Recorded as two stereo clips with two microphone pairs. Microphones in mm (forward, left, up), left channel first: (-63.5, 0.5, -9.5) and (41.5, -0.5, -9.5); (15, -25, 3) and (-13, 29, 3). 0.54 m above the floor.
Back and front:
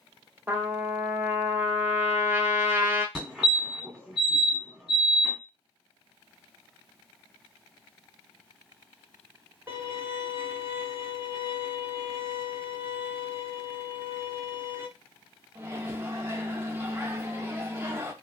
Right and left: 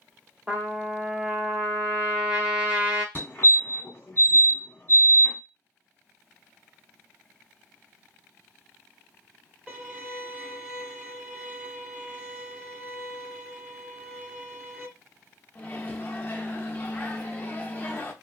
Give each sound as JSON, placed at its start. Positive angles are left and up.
{"t": 0.5, "sound": "a trumpet", "azimuth_deg": 60, "distance_m": 0.7}
{"t": 3.1, "sound": "a fire alarm", "azimuth_deg": -95, "distance_m": 2.0}
{"t": 9.7, "sound": "a violin", "azimuth_deg": 50, "distance_m": 1.1}
{"t": 15.6, "sound": "a microwave", "azimuth_deg": -35, "distance_m": 0.5}